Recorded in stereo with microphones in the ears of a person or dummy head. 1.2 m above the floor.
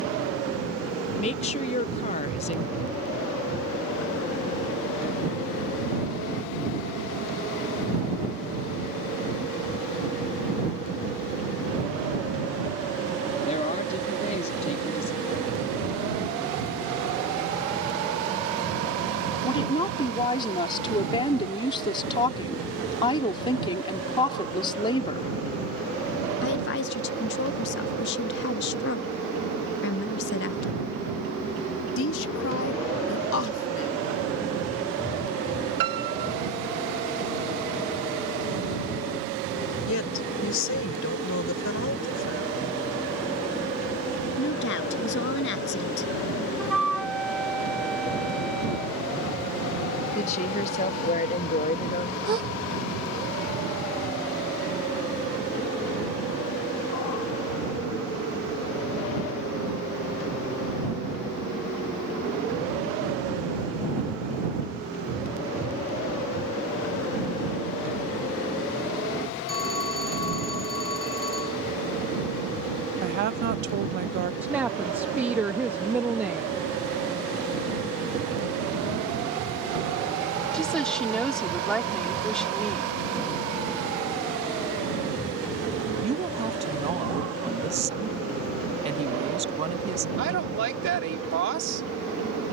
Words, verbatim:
Make sure your car is in There are different ways of taking this. Would it not be wise in us to abandon useless talking, idle thinking, and profitless labor? I advised her to control herself, or she would have a stroke, Grandmother said after. Dish cried, "You're off now." Yet, you say you don't know the Peralta family. No doubt, it was all an accident. Did she herself wear it embroidered on? I have not told my guard. Snap and Speed are his middle name. She says she knows he would like me if we should meet. You will have to nod on this side. And he raised one of his... I don't like that, eh, boss?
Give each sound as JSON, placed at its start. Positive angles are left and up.
{"t": 1.2, "sound": "a woman speaking", "side_deg": 35}
{"t": 13.4, "sound": "a man speaking", "side_deg": 40}
{"t": 19.4, "sound": "a woman speaking", "side_deg": 30}
{"t": 26.4, "sound": "a woman speaking", "side_deg": 65}
{"t": 32.0, "sound": "a woman speaking", "side_deg": 75}
{"t": 35.8, "sound": "a piano", "side_deg": -55}
{"t": 39.9, "sound": "a woman speaking", "side_deg": 65}
{"t": 44.4, "sound": "a woman speaking", "side_deg": 65}
{"t": 46.6, "sound": "a flute", "side_deg": 5}
{"t": 50.1, "sound": "a woman speaking", "side_deg": 40}
{"t": 52.3, "sound": "a gasp", "side_deg": -25}
{"t": 69.5, "sound": "a phone ringing", "side_deg": 30}
{"t": 73.0, "sound": "a woman speaking", "side_deg": -50}
{"t": 74.4, "sound": "a woman speaking", "side_deg": -5}
{"t": 80.5, "sound": "a woman speaking", "side_deg": 5}
{"t": 86.0, "sound": "a woman speaking", "side_deg": -30}
{"t": 90.2, "sound": "a woman speaking", "side_deg": -75}